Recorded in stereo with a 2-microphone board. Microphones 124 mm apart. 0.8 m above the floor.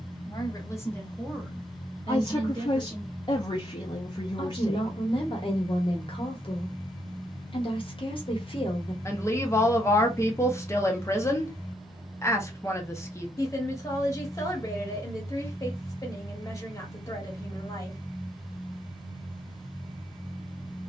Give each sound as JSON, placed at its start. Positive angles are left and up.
{"t": 0.2, "sound": "a woman speaking", "side_deg": 35, "distance_m": 1.1}
{"t": 2.1, "sound": "a woman speaking", "side_deg": 40, "distance_m": 0.6}
{"t": 4.4, "sound": "a woman speaking", "side_deg": 45, "distance_m": 1.0}
{"t": 9.1, "sound": "a woman speaking", "side_deg": 25, "distance_m": 0.7}
{"t": 13.4, "sound": "a woman speaking", "side_deg": 25, "distance_m": 1.1}